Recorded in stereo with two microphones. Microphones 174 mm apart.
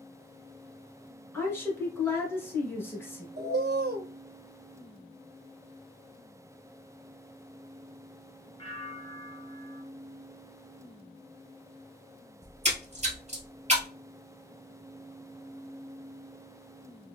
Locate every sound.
1.3 s a woman speaking: 15° left (ahead or behind), 1.4 m
3.4 s a bird: 65° right (ahead or behind), 0.5 m
8.6 s a bell: 30° left (ahead or behind), 1.3 m
12.4 s a splash: 40° right (ahead or behind), 0.8 m